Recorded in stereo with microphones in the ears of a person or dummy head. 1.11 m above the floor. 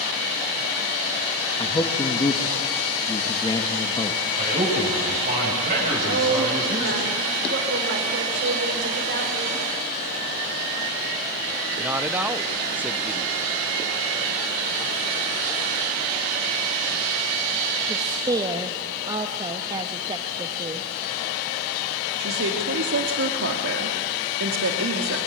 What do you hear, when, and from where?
1.6 s a man speaking: 20° left (ahead or behind), 1.9 m
4.4 s a man speaking: 45° right (ahead or behind), 5.5 m
6.0 s a woman speaking: 60° right (ahead or behind), 4.5 m
11.8 s a man speaking: 10° right (ahead or behind), 0.6 m
17.9 s a woman speaking: 20° right (ahead or behind), 1.1 m
22.2 s a woman speaking: 65° right (ahead or behind), 2.5 m